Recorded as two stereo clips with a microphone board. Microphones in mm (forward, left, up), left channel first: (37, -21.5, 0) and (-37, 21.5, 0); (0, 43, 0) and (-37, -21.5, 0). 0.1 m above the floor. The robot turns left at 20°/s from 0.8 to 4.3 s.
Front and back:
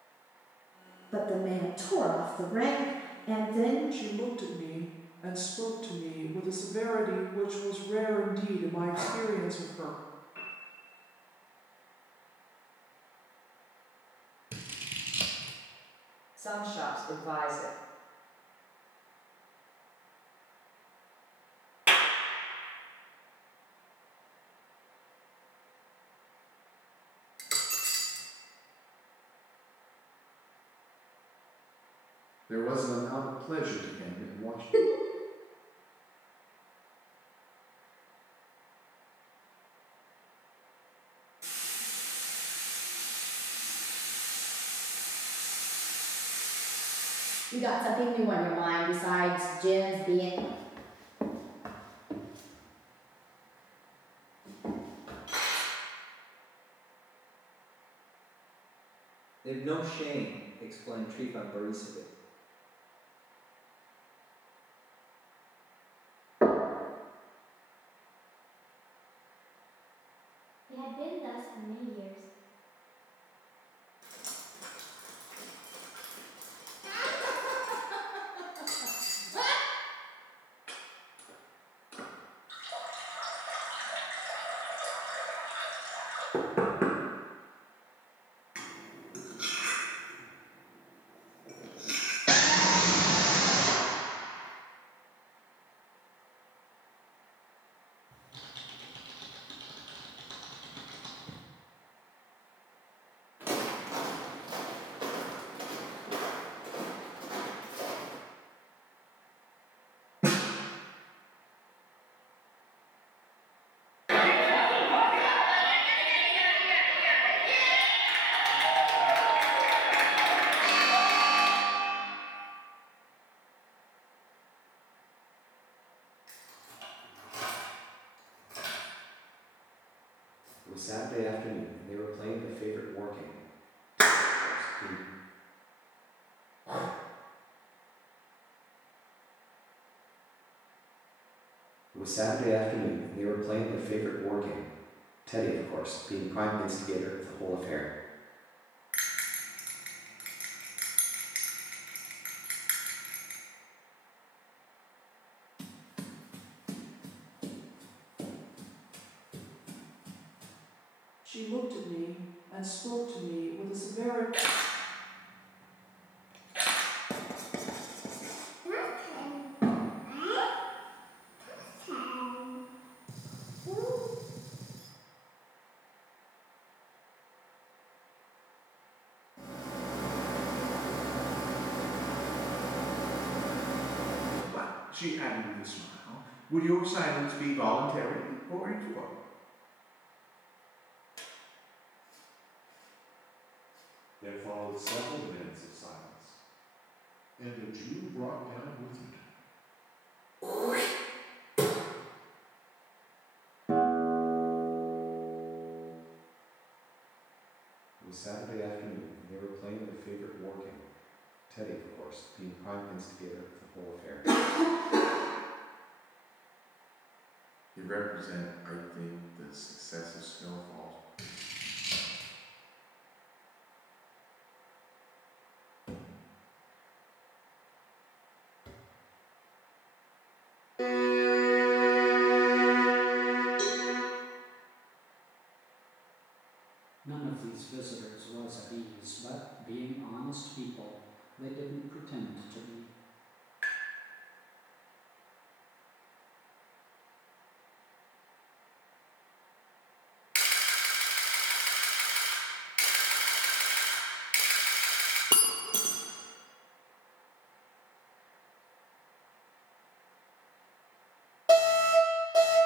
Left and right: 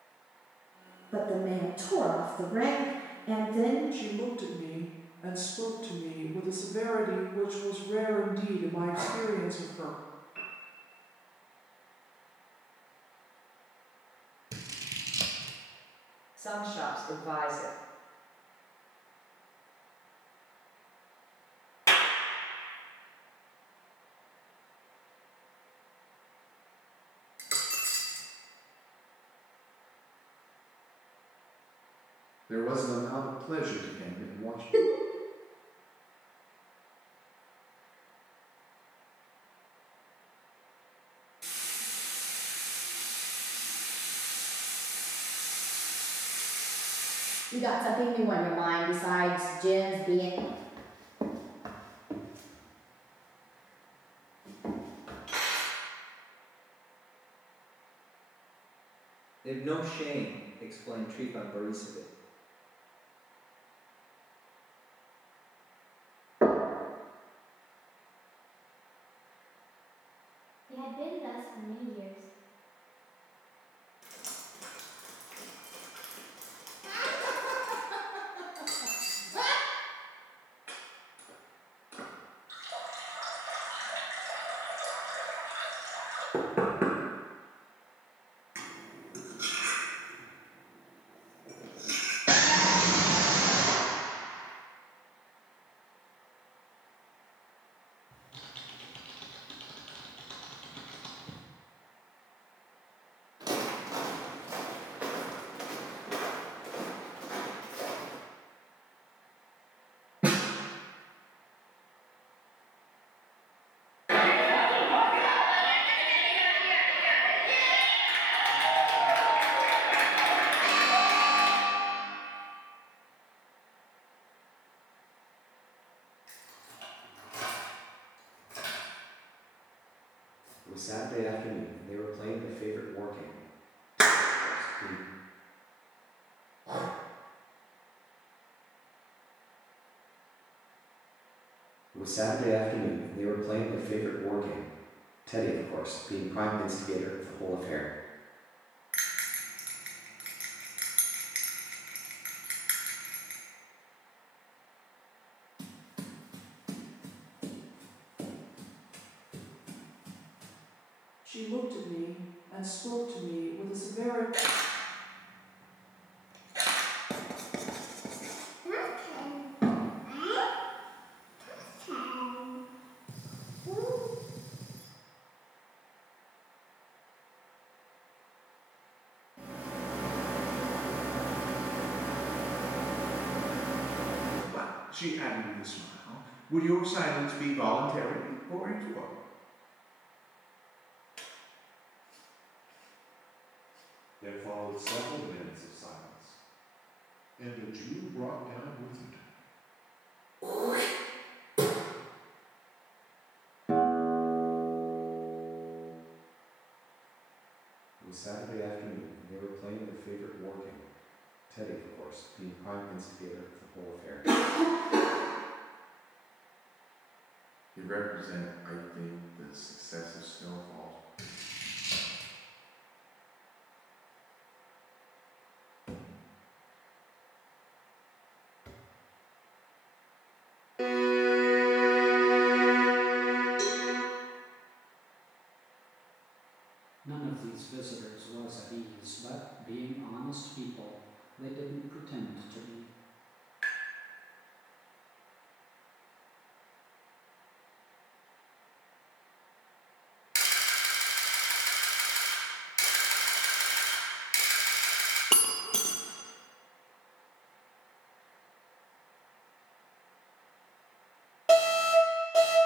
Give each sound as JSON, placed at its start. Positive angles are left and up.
{"t": 1.1, "sound": "a woman speaking", "azimuth_deg": -120, "distance_m": 1.4}
{"t": 3.9, "sound": "a woman speaking", "azimuth_deg": 45, "distance_m": 1.1}
{"t": 8.9, "sound": "breathing", "azimuth_deg": 175, "distance_m": 1.8}
{"t": 10.3, "sound": "a piano", "azimuth_deg": 160, "distance_m": 1.3}
{"t": 14.5, "sound": "scissors", "azimuth_deg": -145, "distance_m": 0.5}
{"t": 16.4, "sound": "a woman speaking", "azimuth_deg": 130, "distance_m": 1.5}
{"t": 21.9, "sound": "a clap", "azimuth_deg": 85, "distance_m": 1.8}
{"t": 27.4, "sound": "a dropped coin", "azimuth_deg": -115, "distance_m": 0.7}
{"t": 32.5, "sound": "a man speaking", "azimuth_deg": -175, "distance_m": 1.1}
{"t": 34.7, "sound": "a giggle", "azimuth_deg": -45, "distance_m": 1.7}
{"t": 41.4, "sound": "frying", "azimuth_deg": 150, "distance_m": 1.2}
{"t": 47.5, "sound": "a woman speaking", "azimuth_deg": 90, "distance_m": 1.8}
{"t": 50.4, "sound": "footsteps", "azimuth_deg": -100, "distance_m": 1.2}
{"t": 55.3, "sound": "cutlery clinking", "azimuth_deg": 140, "distance_m": 1.6}
{"t": 59.4, "sound": "a man speaking", "azimuth_deg": 150, "distance_m": 2.0}
{"t": 66.4, "sound": "knocking", "azimuth_deg": -155, "distance_m": 1.0}
{"t": 70.7, "sound": "a woman speaking", "azimuth_deg": 155, "distance_m": 1.9}
{"t": 74.0, "sound": "dripping", "azimuth_deg": 155, "distance_m": 1.2}
{"t": 76.8, "sound": "laughter", "azimuth_deg": -165, "distance_m": 1.5}
{"t": 78.5, "sound": "a dropped coin", "azimuth_deg": 165, "distance_m": 0.9}
{"t": 80.7, "sound": "chopping", "azimuth_deg": -90, "distance_m": 1.9}
{"t": 82.5, "sound": "a running tap", "azimuth_deg": -155, "distance_m": 1.7}
{"t": 86.3, "sound": "knocking", "azimuth_deg": -165, "distance_m": 1.1}
{"t": 88.5, "sound": "cutlery clinking", "azimuth_deg": -145, "distance_m": 0.8}
{"t": 92.3, "sound": "a scream", "azimuth_deg": -95, "distance_m": 1.3}
{"t": 98.1, "sound": "typing on a keyboard", "azimuth_deg": 135, "distance_m": 0.9}
{"t": 103.4, "sound": "footsteps", "azimuth_deg": -145, "distance_m": 1.1}
{"t": 110.2, "sound": "a snare drum", "azimuth_deg": -175, "distance_m": 0.9}
{"t": 114.1, "sound": "a shout", "azimuth_deg": 70, "distance_m": 1.3}
{"t": 120.6, "sound": "an alarm", "azimuth_deg": 170, "distance_m": 2.0}
{"t": 126.3, "sound": "keys jangling", "azimuth_deg": 105, "distance_m": 1.5}
{"t": 130.7, "sound": "a man speaking", "azimuth_deg": 105, "distance_m": 1.4}
{"t": 134.0, "sound": "a clap", "azimuth_deg": -60, "distance_m": 0.9}
{"t": 136.7, "sound": "breathing", "azimuth_deg": -140, "distance_m": 0.6}
{"t": 141.9, "sound": "a man speaking", "azimuth_deg": 100, "distance_m": 1.2}
{"t": 148.9, "sound": "a bell", "azimuth_deg": -160, "distance_m": 0.7}
{"t": 155.6, "sound": "footsteps", "azimuth_deg": -115, "distance_m": 0.9}
{"t": 161.2, "sound": "a woman speaking", "azimuth_deg": 115, "distance_m": 1.8}
{"t": 164.3, "sound": "a camera shutter", "azimuth_deg": -140, "distance_m": 0.8}
{"t": 167.1, "sound": "writing", "azimuth_deg": -20, "distance_m": 0.6}
{"t": 168.7, "sound": "a child speaking", "azimuth_deg": 135, "distance_m": 0.8}
{"t": 173.1, "sound": "a gunshot", "azimuth_deg": 115, "distance_m": 0.6}
{"t": 179.4, "sound": "a rattle", "azimuth_deg": -55, "distance_m": 0.7}
{"t": 184.5, "sound": "a man speaking", "azimuth_deg": 125, "distance_m": 1.1}
{"t": 191.2, "sound": "a squeak", "azimuth_deg": -15, "distance_m": 0.7}
{"t": 194.2, "sound": "a man speaking", "azimuth_deg": 115, "distance_m": 1.6}
{"t": 197.4, "sound": "a man speaking", "azimuth_deg": 165, "distance_m": 1.8}
{"t": 200.4, "sound": "throat clearing", "azimuth_deg": -120, "distance_m": 1.5}
{"t": 203.7, "sound": "a guitar", "azimuth_deg": 165, "distance_m": 0.6}
{"t": 208.0, "sound": "a man speaking", "azimuth_deg": 40, "distance_m": 1.4}
{"t": 214.2, "sound": "a cough", "azimuth_deg": -40, "distance_m": 1.3}
{"t": 217.8, "sound": "a man speaking", "azimuth_deg": -110, "distance_m": 1.1}
{"t": 221.2, "sound": "scissors", "azimuth_deg": 70, "distance_m": 1.4}
{"t": 225.9, "sound": "a thud", "azimuth_deg": -5, "distance_m": 1.0}
{"t": 230.8, "sound": "a violin", "azimuth_deg": -40, "distance_m": 0.6}
{"t": 233.6, "sound": "a cowbell", "azimuth_deg": 50, "distance_m": 1.2}
{"t": 237.0, "sound": "a man speaking", "azimuth_deg": -175, "distance_m": 1.2}
{"t": 243.6, "sound": "tapping", "azimuth_deg": 135, "distance_m": 0.9}
{"t": 250.3, "sound": "a camera shutter", "azimuth_deg": 40, "distance_m": 0.9}
{"t": 255.3, "sound": "breaking glass", "azimuth_deg": 140, "distance_m": 0.6}
{"t": 261.5, "sound": "an alarm", "azimuth_deg": 155, "distance_m": 2.0}